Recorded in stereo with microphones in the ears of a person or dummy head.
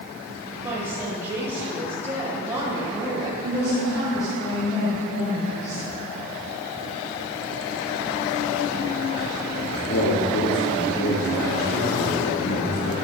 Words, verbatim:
My son Jason is dead. Mommy, where? He was in the house going down the corners.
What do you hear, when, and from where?
0.6 s a woman speaking: 15° right (ahead or behind), 5.5 m
3.4 s a woman speaking: 20° left (ahead or behind), 5.5 m
9.7 s a man speaking: 90° left, 2.5 m